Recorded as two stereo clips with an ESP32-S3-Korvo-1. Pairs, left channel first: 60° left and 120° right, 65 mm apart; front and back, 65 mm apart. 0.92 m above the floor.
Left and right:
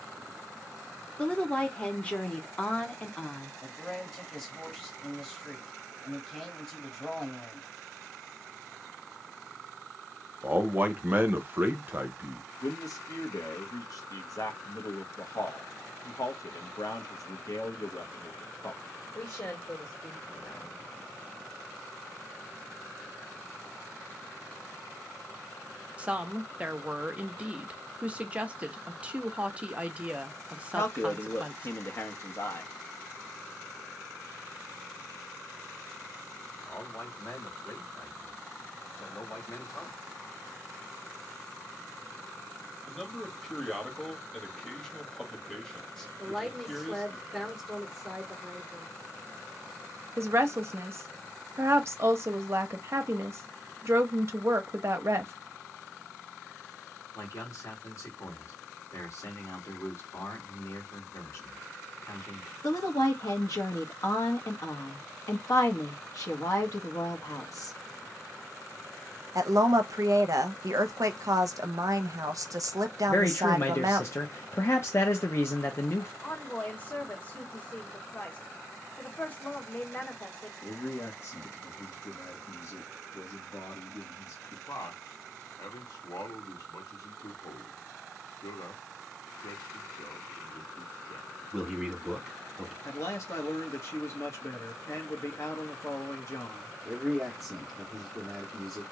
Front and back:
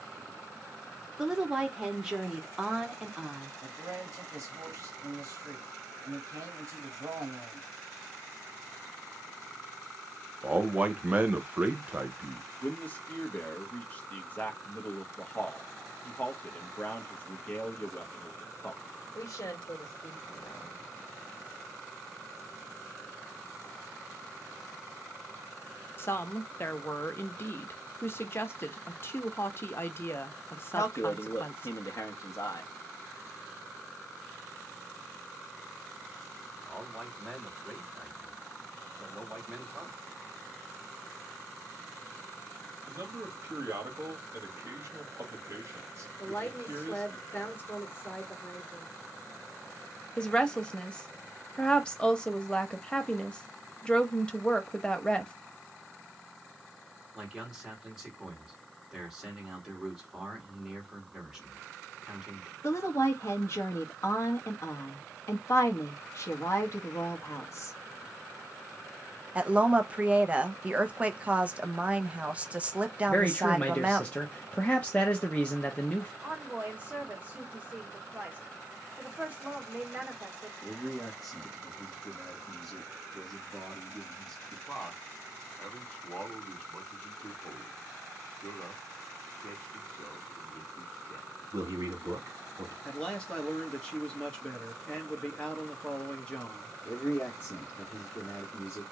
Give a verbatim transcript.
The little white hen journeyed on and on. The gray took his horse in the street, and he came into the drawing room. All white men afraid Typee. When the spear-bearer reached the exact middle of the hall, he halted and ground his regalia weapon over the cup. We should go to speak tonight. Some there were indeed who suggested a too haughty idea of self-consequence. Calculating look came into Harrington's eye. All white men afraid Typee, but no white men come. A number of periodical and occasional publications. The lightning sled bounced on its side behind him. His restlessness, perhaps also his lack of happiness, drove him to work without rest. Like young sapling sequoias, they are sending out their roots far and near for nourishment, counting. The little white hen journeyed on and on, and finally she arrived at the royal palace. At Loma Prieta, the earthquake caused a mine house to slip down Very the side true, of a mountain. Very true, my dear sister. Perhaps that is the reason that the new envoy and servant soon received of Christ, for the first love made manifested. Every accent of his dramatic music was embodied in his... The fox, having swallowed as much as he could hold, stood up, stretched himself, and licked his chops. Will he read a book? At last I learned that she was much better, and would be out on the following John. Every accent of his dramatic music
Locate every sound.
1.2 s a woman speaking: 110° left, 0.9 m
3.6 s a man speaking: 145° left, 1.6 m
10.4 s a man speaking: 140° right, 0.6 m
12.6 s a man speaking: 60° left, 1.0 m
19.1 s a woman speaking: 25° left, 1.5 m
26.0 s a woman speaking: 50° right, 0.6 m
30.8 s a man speaking: 25° left, 0.9 m
36.7 s a man speaking: 90° left, 2 m
42.9 s a man speaking: 145° left, 1.3 m
46.2 s a woman speaking: 35° right, 1.1 m
50.2 s a woman speaking: 75° right, 0.7 m
57.1 s a man speaking: 95° left, 1.9 m
62.6 s a woman speaking: 35° left, 1.0 m
69.3 s a woman speaking: 110° right, 0.6 m
73.1 s a man speaking: 60° left, 0.7 m
76.2 s a woman speaking: 120° left, 1.2 m
80.6 s a man speaking: 85° left, 1.5 m
84.7 s a man speaking: 65° left, 1.4 m
91.5 s a man speaking: 155° left, 1.4 m
92.8 s a man speaking: 65° left, 1.3 m
96.8 s a man speaking: 25° right, 1.0 m